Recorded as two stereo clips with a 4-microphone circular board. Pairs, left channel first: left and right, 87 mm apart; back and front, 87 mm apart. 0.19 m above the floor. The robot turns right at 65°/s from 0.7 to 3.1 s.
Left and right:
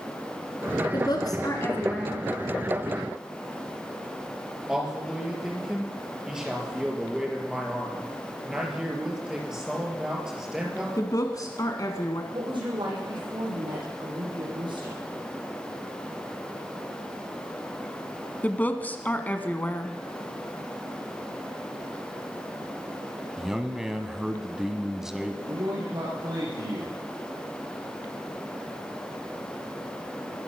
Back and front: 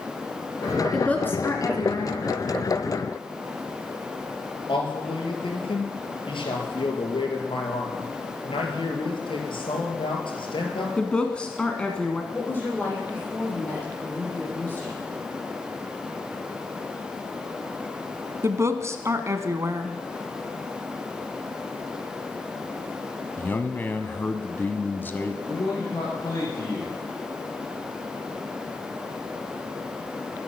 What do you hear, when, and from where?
0.9 s a woman speaking: 95° left, 2.5 m; by 2.2 s straight behind, 2.5 m
4.7 s a man speaking: 175° right, 4 m
11.0 s a woman speaking: 105° left, 1.5 m
12.3 s a woman speaking: 115° right, 8 m
18.4 s a woman speaking: 30° left, 1.4 m
23.4 s a man speaking: 165° right, 1.1 m
25.4 s a man speaking: 130° right, 5.5 m